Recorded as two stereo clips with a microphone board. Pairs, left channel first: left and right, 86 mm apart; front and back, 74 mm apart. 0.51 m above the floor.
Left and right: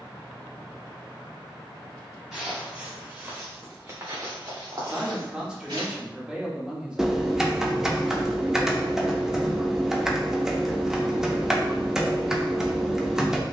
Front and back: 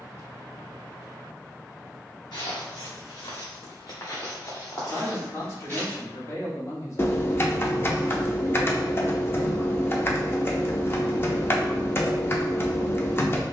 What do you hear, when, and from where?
2.3 s footsteps: straight ahead, 1.4 m; by 5.9 s 65° right, 2.5 m
4.9 s a man speaking: 15° right, 1.0 m
7.0 s typing on a keyboard: 10° right, 0.5 m